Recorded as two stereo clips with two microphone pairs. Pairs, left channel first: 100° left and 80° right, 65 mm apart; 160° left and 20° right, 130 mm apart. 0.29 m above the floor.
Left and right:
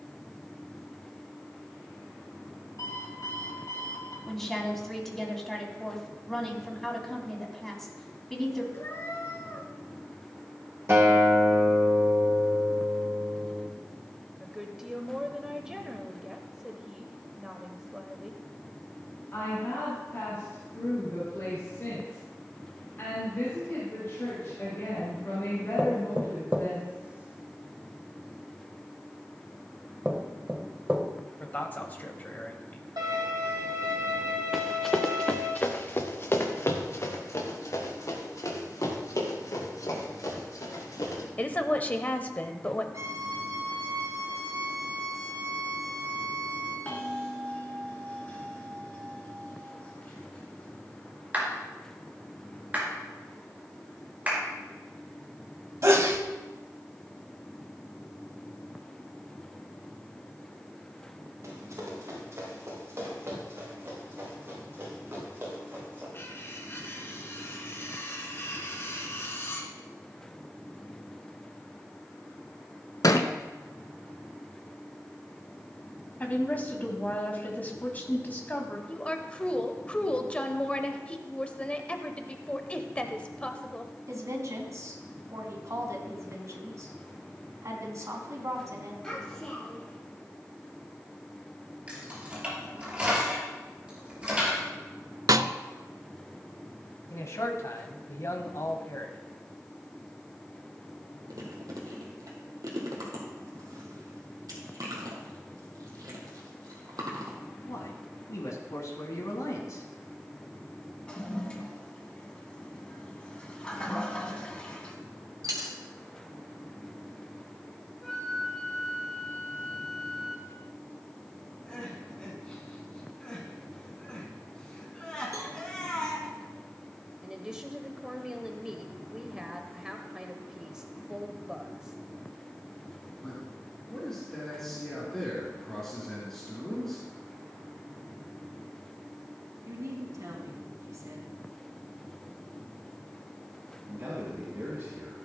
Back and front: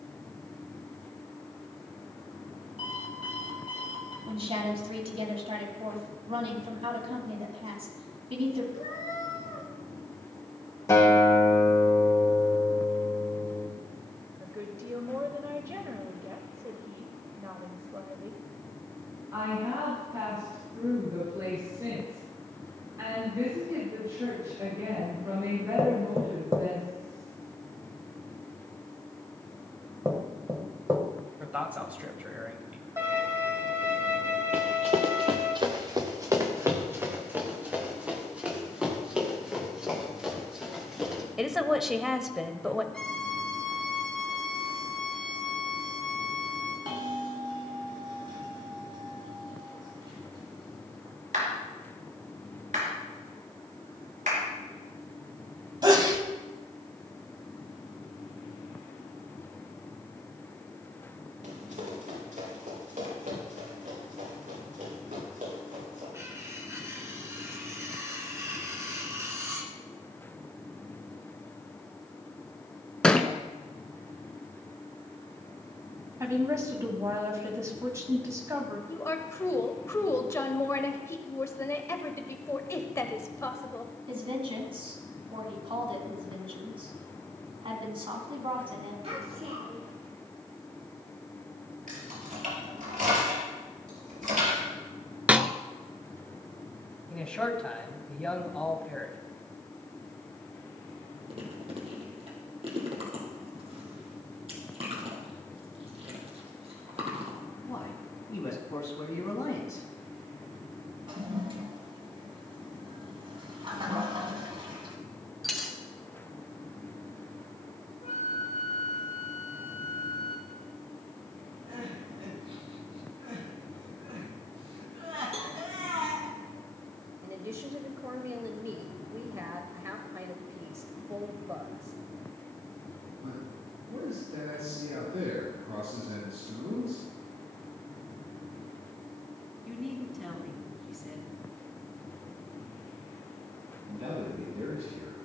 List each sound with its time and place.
2.8 s an alarm clock: 115° left, 3 m
4.3 s a woman speaking: 10° left, 2.5 m
8.7 s a cat meowing: 145° left, 2.0 m
10.9 s a guitar: 130° right, 3.5 m
14.4 s a woman speaking: 25° right, 0.9 m
19.3 s a woman speaking: 45° left, 5.5 m
25.8 s knocking: 55° right, 1.2 m
31.4 s a man speaking: 50° left, 1.4 m
33.0 s a violin: 85° right, 3 m
34.5 s running footsteps: 5° left, 1.2 m; by 41.2 s 70° left, 6 m
41.4 s a woman speaking: 65° left, 0.9 m
42.9 s a violin: 115° right, 3 m
46.9 s a bell: 30° left, 4 m
51.3 s a clap: 20° right, 4.5 m
55.8 s a sneeze: 65° right, 1.5 m
61.4 s running footsteps: 45° right, 5 m; by 66.0 s 25° right, 9.5 m
66.1 s cutlery clinking: 50° left, 2.0 m
73.0 s a thud: 80° left, 0.8 m
76.2 s a woman speaking: 40° left, 2.5 m
78.9 s a woman speaking: 140° left, 0.9 m
84.1 s a woman speaking: 60° right, 2.5 m
89.0 s a child speaking: 20° left, 6.5 m
91.9 s keys jangling: 15° right, 4.5 m
95.3 s a snare drum: 100° right, 0.5 m
97.1 s a man speaking: 80° left, 1.5 m
101.3 s chewing: 60° right, 3 m
107.7 s a man speaking: 100° left, 2.5 m
111.1 s a toilet flushing: 25° left, 1.8 m
115.4 s a dropped coin: 110° right, 3 m
118.0 s a flute: 175° right, 1.5 m
121.7 s crying: 20° left, 2.5 m
125.3 s a cowbell: 55° right, 1.9 m
127.2 s a woman speaking: 30° right, 0.9 m
133.2 s a man speaking: 15° left, 3.5 m
139.7 s a woman speaking: 110° right, 2.5 m
143.9 s a man speaking: 45° right, 2.5 m